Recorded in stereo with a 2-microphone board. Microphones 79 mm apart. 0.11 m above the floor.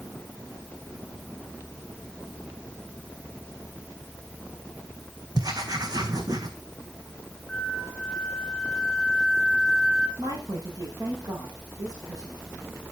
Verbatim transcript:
My point of view, thank God, this person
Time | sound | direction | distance
5.3 | writing | 55° right (ahead or behind) | 2 m
7.5 | a flute | centre (ahead or behind) | 3 m
10.2 | a woman speaking | 50° right (ahead or behind) | 7 m